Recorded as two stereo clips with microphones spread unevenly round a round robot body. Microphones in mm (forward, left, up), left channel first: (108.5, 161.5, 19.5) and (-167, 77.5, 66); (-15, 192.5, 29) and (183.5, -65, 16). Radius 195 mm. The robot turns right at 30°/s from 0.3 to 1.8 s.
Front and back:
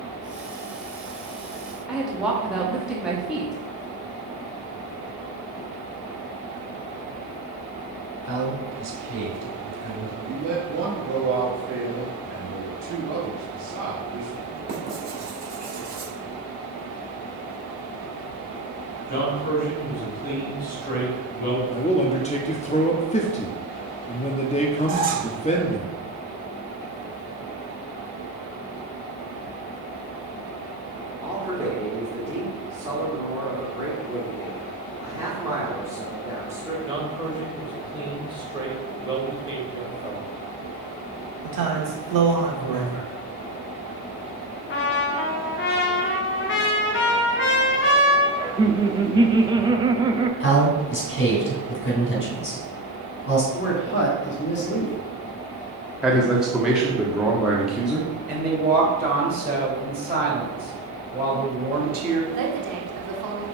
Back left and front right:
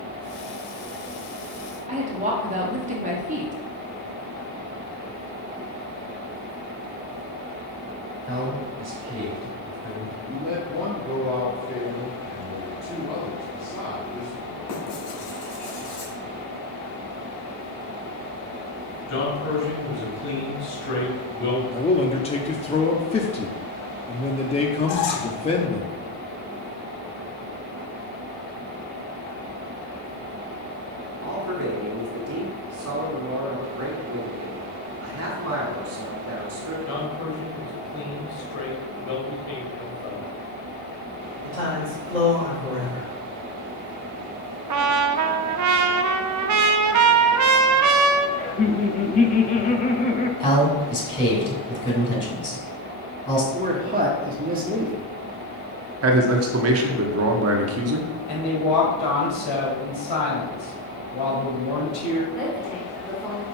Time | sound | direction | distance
1.9 | a woman speaking | 60° right | 1.1 m
8.2 | a man speaking | 150° right | 3 m
10.2 | a man speaking | 140° right | 1.5 m
14.7 | writing | 140° left | 2.5 m
19.1 | a man speaking | 75° left | 3.5 m
21.7 | a man speaking | 60° left | 0.9 m
24.9 | a squeak | 135° left | 1.6 m
31.2 | a man speaking | 75° right | 1.4 m
36.9 | a man speaking | 120° left | 2.5 m
41.4 | a man speaking | 150° right | 2 m
44.7 | a trumpet | 25° right | 0.5 m
48.4 | laughter | 120° left | 0.7 m
50.4 | a man speaking | 60° left | 3.5 m
53.5 | a man speaking | straight ahead | 1.2 m
56.0 | a man speaking | 65° right | 0.8 m
58.3 | a woman speaking | 135° left | 3 m
62.3 | a woman speaking | 140° right | 1.3 m